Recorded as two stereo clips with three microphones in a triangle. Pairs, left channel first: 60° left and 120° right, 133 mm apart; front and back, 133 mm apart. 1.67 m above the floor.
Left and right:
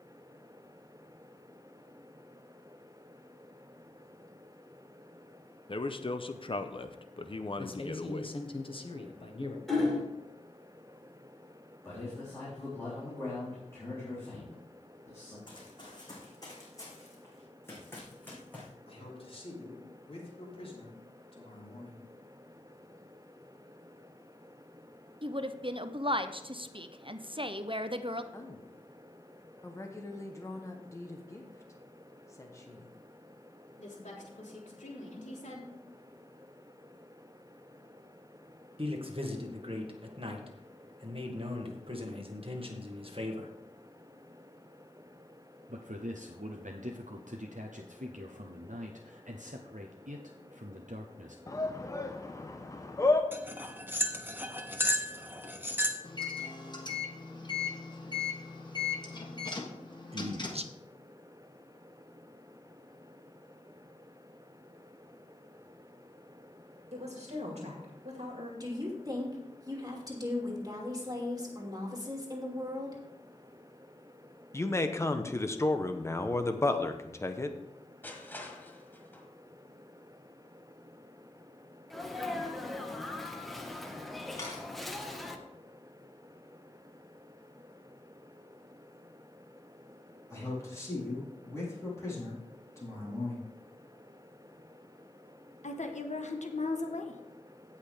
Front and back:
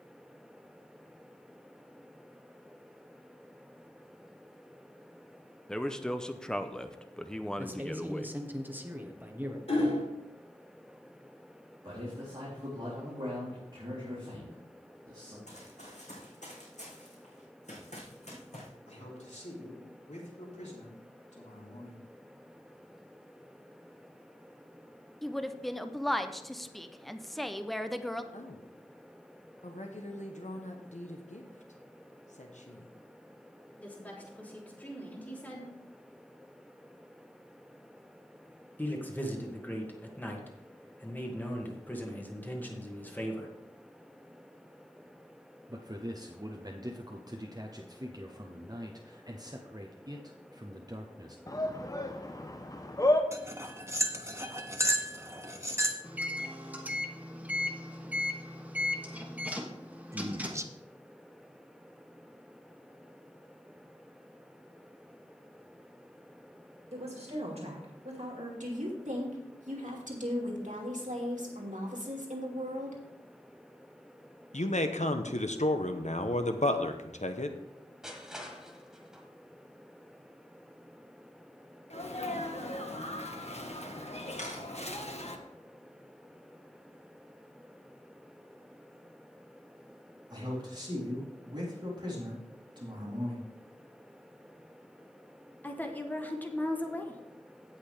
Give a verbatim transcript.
There were still some trout left, but he wanted to get away. Was sent into Syria by Nero. But if the sight of the blood on the ground turned her fame, the sun. I hope to see you with your prisoner tomorrow morning. He would have been obliged to speak and say where the girl... Oh, a regularly drawn-up deed of gift, said she. This vexed Pussy extremely, and he said... Felix visited the grate at night and made known to the prisoner his intentions in his favor. But for this, it would have been difficult to detach its figure from the night and separate it from the darkness. Oh! It was a sterile tract, without her. Do you think you'd have to do with galley slaves or novices in the world? You may come to the storeroom now, or the butler can take it. I hope to see you with your prisoner tomorrow morning. I thought you were a hundred miles away.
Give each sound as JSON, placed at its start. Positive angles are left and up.
{"t": 5.7, "sound": "a man speaking", "azimuth_deg": 85, "distance_m": 0.7}
{"t": 7.6, "sound": "a man speaking", "azimuth_deg": 105, "distance_m": 1.3}
{"t": 9.7, "sound": "hammering", "azimuth_deg": -25, "distance_m": 2.5}
{"t": 11.8, "sound": "a man speaking", "azimuth_deg": 130, "distance_m": 3.5}
{"t": 15.5, "sound": "running footsteps", "azimuth_deg": 10, "distance_m": 4.5}
{"t": 18.9, "sound": "a man speaking", "azimuth_deg": 20, "distance_m": 3.5}
{"t": 25.2, "sound": "a woman speaking", "azimuth_deg": -90, "distance_m": 0.5}
{"t": 28.3, "sound": "a woman speaking", "azimuth_deg": -5, "distance_m": 1.0}
{"t": 33.8, "sound": "a woman speaking", "azimuth_deg": 80, "distance_m": 3.5}
{"t": 38.8, "sound": "a man speaking", "azimuth_deg": -75, "distance_m": 1.8}
{"t": 45.7, "sound": "a man speaking", "azimuth_deg": -125, "distance_m": 0.7}
{"t": 51.5, "sound": "a shout", "azimuth_deg": 25, "distance_m": 0.6}
{"t": 53.3, "sound": "cutlery clinking", "azimuth_deg": -165, "distance_m": 1.0}
{"t": 56.0, "sound": "a microwave", "azimuth_deg": 105, "distance_m": 1.3}
{"t": 60.1, "sound": "a man speaking", "azimuth_deg": -120, "distance_m": 0.8}
{"t": 66.9, "sound": "a woman speaking", "azimuth_deg": -150, "distance_m": 2.0}
{"t": 68.6, "sound": "a woman speaking", "azimuth_deg": 180, "distance_m": 2.5}
{"t": 74.5, "sound": "a man speaking", "azimuth_deg": -10, "distance_m": 0.9}
{"t": 78.0, "sound": "crushing", "azimuth_deg": 100, "distance_m": 1.5}
{"t": 81.9, "sound": "a sneeze", "azimuth_deg": -30, "distance_m": 1.6}
{"t": 84.4, "sound": "a camera shutter", "azimuth_deg": -5, "distance_m": 4.5}
{"t": 90.3, "sound": "a man speaking", "azimuth_deg": 125, "distance_m": 4.0}
{"t": 95.6, "sound": "a woman speaking", "azimuth_deg": 75, "distance_m": 1.2}